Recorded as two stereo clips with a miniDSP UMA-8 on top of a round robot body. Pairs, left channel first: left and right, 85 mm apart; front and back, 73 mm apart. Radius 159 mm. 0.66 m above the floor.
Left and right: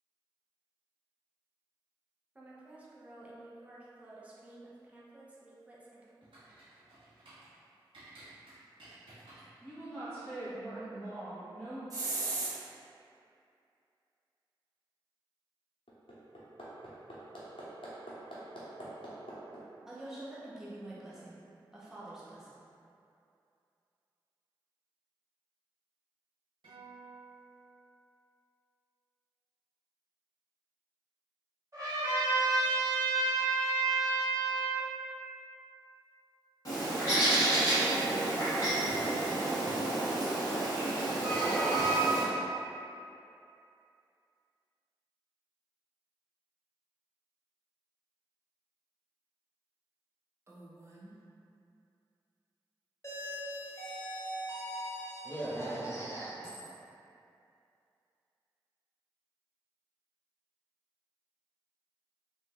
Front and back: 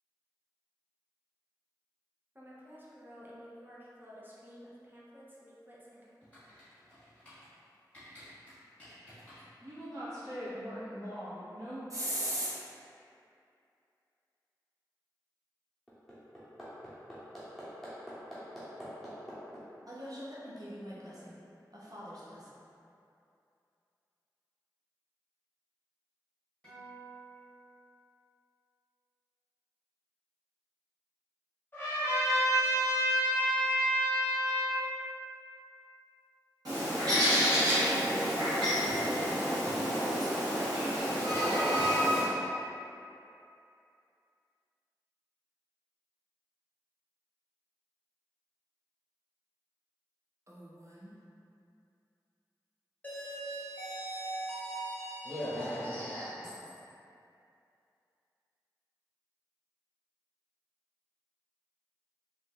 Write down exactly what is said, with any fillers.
From a pressed row in New York flowed a stream of pamphlets, leaflets, and... You will not stay at Morton long, no... Alyosha, let me give you my blessing, a father's blessing. oh one. You don't have to say that.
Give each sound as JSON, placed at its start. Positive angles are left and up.
{"t": 2.4, "sound": "a woman speaking", "azimuth_deg": -150, "distance_m": 0.9}
{"t": 6.2, "sound": "typing on a keyboard", "azimuth_deg": -70, "distance_m": 1.4}
{"t": 9.6, "sound": "a woman speaking", "azimuth_deg": 170, "distance_m": 1.5}
{"t": 11.9, "sound": "a hiss", "azimuth_deg": -135, "distance_m": 0.8}
{"t": 15.9, "sound": "hammering", "azimuth_deg": 90, "distance_m": 0.7}
{"t": 19.9, "sound": "a woman speaking", "azimuth_deg": -175, "distance_m": 1.1}
{"t": 26.6, "sound": "a guitar", "azimuth_deg": -75, "distance_m": 2.0}
{"t": 31.7, "sound": "a trumpet", "azimuth_deg": -50, "distance_m": 1.6}
{"t": 36.6, "sound": "a bird", "azimuth_deg": 145, "distance_m": 1.2}
{"t": 41.2, "sound": "a squeak", "azimuth_deg": 170, "distance_m": 1.1}
{"t": 50.5, "sound": "a woman speaking", "azimuth_deg": -140, "distance_m": 1.0}
{"t": 53.0, "sound": "a doorbell", "azimuth_deg": 60, "distance_m": 1.1}
{"t": 56.4, "sound": "a dropped coin", "azimuth_deg": 50, "distance_m": 0.7}